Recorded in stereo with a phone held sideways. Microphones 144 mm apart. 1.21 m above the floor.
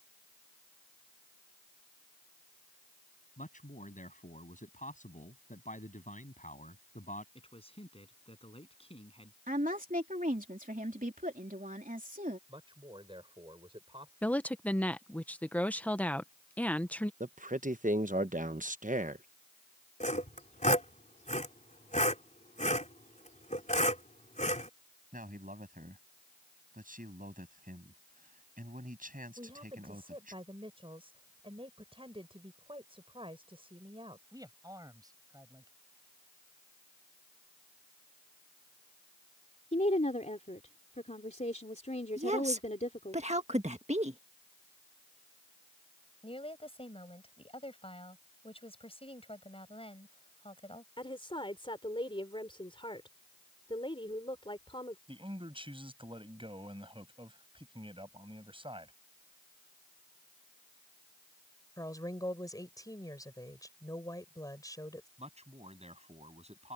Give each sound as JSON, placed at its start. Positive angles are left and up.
{"t": 3.4, "sound": "a man speaking", "side_deg": 65}
{"t": 7.3, "sound": "a man speaking", "side_deg": 40}
{"t": 9.5, "sound": "a woman speaking", "side_deg": -75}
{"t": 12.5, "sound": "a man speaking", "side_deg": -40}
{"t": 14.2, "sound": "a woman speaking", "side_deg": 10}
{"t": 17.2, "sound": "a man speaking", "side_deg": -70}
{"t": 20.0, "sound": "sawing", "side_deg": 55}
{"t": 25.1, "sound": "a man speaking", "side_deg": -75}
{"t": 29.4, "sound": "a woman speaking", "side_deg": -40}
{"t": 34.3, "sound": "a man speaking", "side_deg": -25}
{"t": 39.7, "sound": "a woman speaking", "side_deg": 55}
{"t": 42.2, "sound": "a woman speaking", "side_deg": -50}
{"t": 46.2, "sound": "a woman speaking", "side_deg": 45}
{"t": 51.0, "sound": "a woman speaking", "side_deg": 35}
{"t": 55.1, "sound": "a man speaking", "side_deg": -40}
{"t": 61.8, "sound": "a woman speaking", "side_deg": 25}
{"t": 65.2, "sound": "a man speaking", "side_deg": -50}